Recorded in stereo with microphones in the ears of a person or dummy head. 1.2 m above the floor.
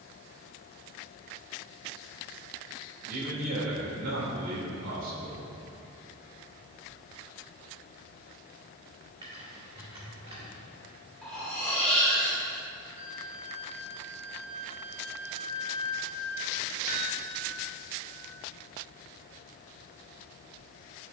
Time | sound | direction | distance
3.1 | a man speaking | 65° right (ahead or behind) | 2.5 m
9.2 | typing on a keyboard | 30° right (ahead or behind) | 1.7 m
11.2 | cutlery clinking | 5° left (ahead or behind) | 2 m
12.9 | a flute | 60° right (ahead or behind) | 0.9 m
16.9 | a chime | 45° left (ahead or behind) | 0.6 m